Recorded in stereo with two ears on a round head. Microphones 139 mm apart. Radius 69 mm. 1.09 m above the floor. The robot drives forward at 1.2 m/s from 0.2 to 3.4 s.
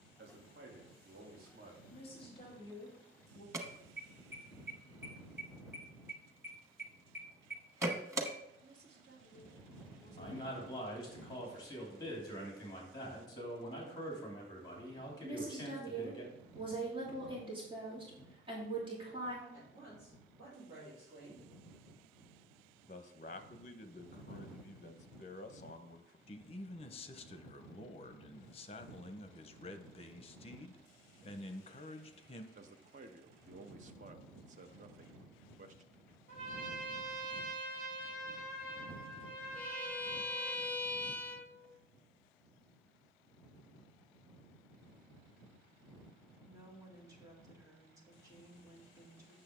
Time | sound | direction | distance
0.2 | a man speaking | 75° right (ahead or behind) | 2.5 m
1.9 | a woman speaking | 40° left (ahead or behind) | 4 m
3.5 | an alarm | 20° right (ahead or behind) | 1.0 m
8.6 | a woman speaking | 75° right (ahead or behind) | 2 m
10.2 | a man speaking | 25° left (ahead or behind) | 3 m
15.2 | a woman speaking | 35° right (ahead or behind) | 3 m
19.5 | a woman speaking | 25° right (ahead or behind) | 4 m
22.9 | a man speaking | 50° left (ahead or behind) | 0.8 m
26.3 | a man speaking | 40° left (ahead or behind) | 0.7 m
32.5 | a man speaking | 50° right (ahead or behind) | 0.9 m
36.3 | a trumpet | 50° right (ahead or behind) | 3 m
39.5 | a violin | 10° left (ahead or behind) | 0.5 m
46.4 | a woman speaking | 25° right (ahead or behind) | 1.9 m